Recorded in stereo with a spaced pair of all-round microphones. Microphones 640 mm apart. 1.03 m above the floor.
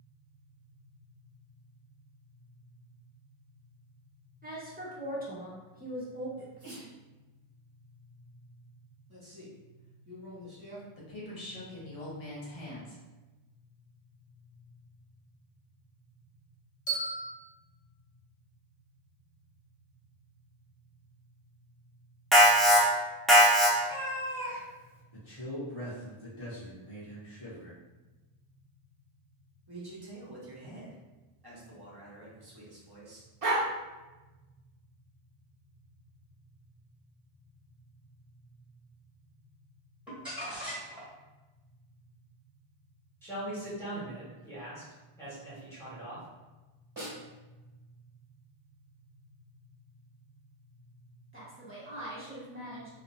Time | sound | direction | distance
4.4 | a woman speaking | 15° right (ahead or behind) | 0.8 m
6.4 | a sneeze | 35° right (ahead or behind) | 1.3 m
9.1 | a man speaking | 50° right (ahead or behind) | 1.9 m
11.0 | a woman speaking | 65° left (ahead or behind) | 1.0 m
16.9 | a bell | 50° left (ahead or behind) | 0.9 m
22.3 | an alarm | centre (ahead or behind) | 0.8 m
23.8 | a cat meowing | 50° right (ahead or behind) | 1.8 m
25.1 | a man speaking | 45° left (ahead or behind) | 1.0 m
29.7 | a man speaking | 35° right (ahead or behind) | 1.1 m
33.4 | a dog barking | 60° right (ahead or behind) | 1.1 m
40.1 | crumpling | centre (ahead or behind) | 1.7 m
43.2 | a man speaking | 5° left (ahead or behind) | 1.6 m
47.0 | a snare drum | 25° right (ahead or behind) | 1.4 m
51.3 | a woman speaking | 20° right (ahead or behind) | 1.4 m